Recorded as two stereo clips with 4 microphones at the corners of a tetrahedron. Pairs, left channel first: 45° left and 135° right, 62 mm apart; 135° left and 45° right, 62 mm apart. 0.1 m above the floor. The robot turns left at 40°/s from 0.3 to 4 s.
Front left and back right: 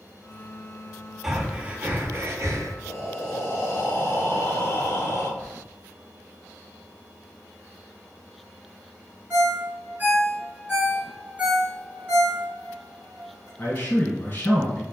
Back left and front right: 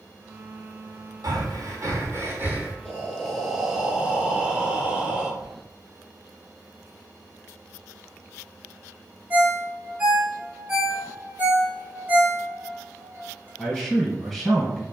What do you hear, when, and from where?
1.2 s breathing: 50° right, 0.6 m; by 2.8 s 110° right, 0.6 m
2.9 s breathing: 65° left, 0.9 m; by 5.3 s 20° left, 0.9 m
5.4 s whispering: 45° right, 1.8 m
9.3 s a ringtone: 90° right, 1.4 m
13.6 s a man speaking: 45° left, 1.5 m